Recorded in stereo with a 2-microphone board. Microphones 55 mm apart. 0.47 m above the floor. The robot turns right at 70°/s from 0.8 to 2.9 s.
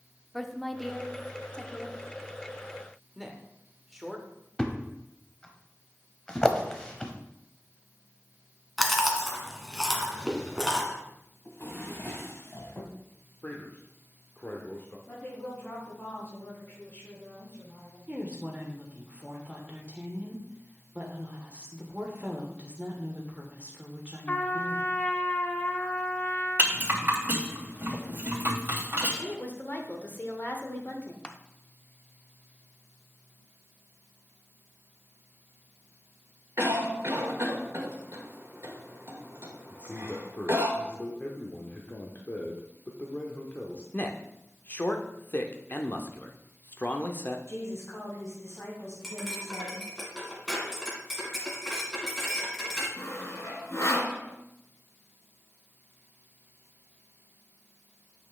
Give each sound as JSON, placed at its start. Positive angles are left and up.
{"t": 0.3, "sound": "a woman speaking", "side_deg": 5, "distance_m": 0.7}
{"t": 3.1, "sound": "a man speaking", "side_deg": 0, "distance_m": 1.3}
{"t": 4.6, "sound": "a thud", "side_deg": 15, "distance_m": 1.0}
{"t": 8.8, "sound": "chewing", "side_deg": 0, "distance_m": 1.7}
{"t": 11.4, "sound": "a drawer", "side_deg": 45, "distance_m": 1.7}
{"t": 13.4, "sound": "a man speaking", "side_deg": 40, "distance_m": 1.1}
{"t": 15.1, "sound": "a woman speaking", "side_deg": 35, "distance_m": 3.5}
{"t": 18.1, "sound": "a woman speaking", "side_deg": -25, "distance_m": 1.3}
{"t": 24.3, "sound": "a trumpet", "side_deg": 30, "distance_m": 0.7}
{"t": 26.6, "sound": "a rattle", "side_deg": -35, "distance_m": 3.0}
{"t": 29.2, "sound": "a woman speaking", "side_deg": 35, "distance_m": 1.2}
{"t": 31.2, "sound": "crushing", "side_deg": 20, "distance_m": 0.6}
{"t": 36.6, "sound": "a cough", "side_deg": -50, "distance_m": 1.6}
{"t": 39.7, "sound": "a man speaking", "side_deg": 35, "distance_m": 1.1}
{"t": 43.9, "sound": "a man speaking", "side_deg": 35, "distance_m": 0.8}
{"t": 47.5, "sound": "a woman speaking", "side_deg": 60, "distance_m": 3.5}
{"t": 49.0, "sound": "cutlery clinking", "side_deg": 0, "distance_m": 2.5}
{"t": 53.0, "sound": "sawing", "side_deg": 60, "distance_m": 2.5}